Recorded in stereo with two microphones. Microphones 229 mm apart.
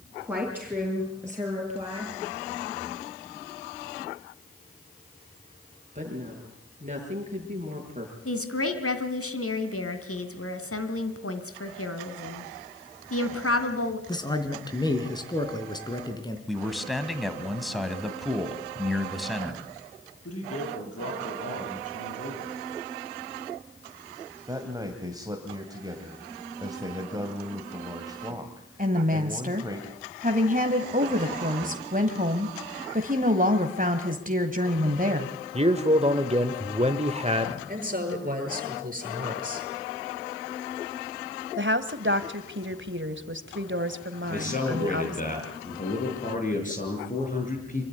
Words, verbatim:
Quite true, was her reply. But no, nothing could be more perfect. These great revolutionary barricades were assembling points for heroism. The improbable... This argument, to me, historically, was directed against... We were standing at one side of the pool, near the center. That night they slept near together, as they had done when with the large flock. And the master, having handed over the clothes, went home, but he no longer found his dear journeyman there. Years rolled on again, and Wendy had... And so it was with Lucy Morris. The house of Doctor Peter Peters was three doors from mine. They celebrated that with a little party of some four hundred people.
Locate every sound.
0.2 s a woman speaking: 5° right (ahead or behind), 4.5 m; by 2.1 s 10° right (ahead or behind), 7 m
6.0 s a woman speaking: 30° right (ahead or behind), 7.5 m
8.2 s a woman speaking: 75° left (ahead or behind), 3 m
14.1 s a man speaking: 15° left (ahead or behind), 3.5 m
16.5 s a man speaking: centre (ahead or behind), 2.5 m
20.2 s a man speaking: 80° left, 8.5 m
24.5 s a man speaking: 15° right (ahead or behind), 2.5 m
28.8 s a woman speaking: 35° right (ahead or behind), 1.9 m
35.5 s a man speaking: 25° right (ahead or behind), 1.4 m
37.7 s a man speaking: 35° right (ahead or behind), 8 m
41.6 s a woman speaking: 55° right (ahead or behind), 1.8 m
44.3 s a man speaking: 35° left (ahead or behind), 7.5 m